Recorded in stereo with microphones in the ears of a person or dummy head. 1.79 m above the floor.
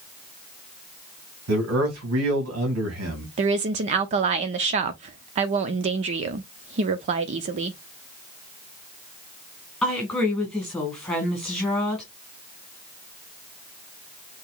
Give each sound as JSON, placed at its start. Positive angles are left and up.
{"t": 1.5, "sound": "a man speaking", "side_deg": -70, "distance_m": 2.0}
{"t": 3.4, "sound": "a woman speaking", "side_deg": -30, "distance_m": 0.6}
{"t": 9.8, "sound": "a woman speaking", "side_deg": 10, "distance_m": 1.6}